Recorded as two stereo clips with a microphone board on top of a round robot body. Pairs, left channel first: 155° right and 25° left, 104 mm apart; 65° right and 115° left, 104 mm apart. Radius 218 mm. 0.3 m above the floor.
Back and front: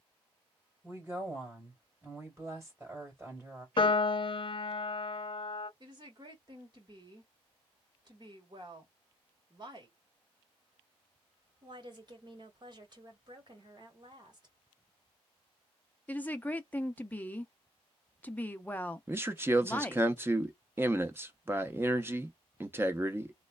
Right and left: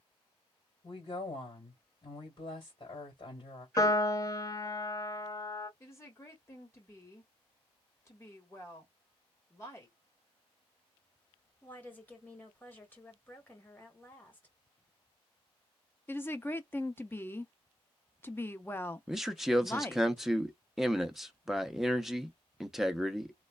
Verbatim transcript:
We go on, and we bless the earth under our feet. It is a great thing to be, to be, well, light. Why does it give me no pleasure to have broken her at last? It is a great thing to be, to be, well, Mister Childs light. Has come to eminence by energy, integrity,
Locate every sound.
0.8 s a woman speaking: 40° right, 2.5 m
3.8 s a piano: 125° right, 0.5 m
5.8 s a woman speaking: 10° right, 2 m
11.6 s a woman speaking: straight ahead, 1.8 m
16.1 s a woman speaking: 105° right, 0.9 m
19.1 s a man speaking: 30° left, 0.9 m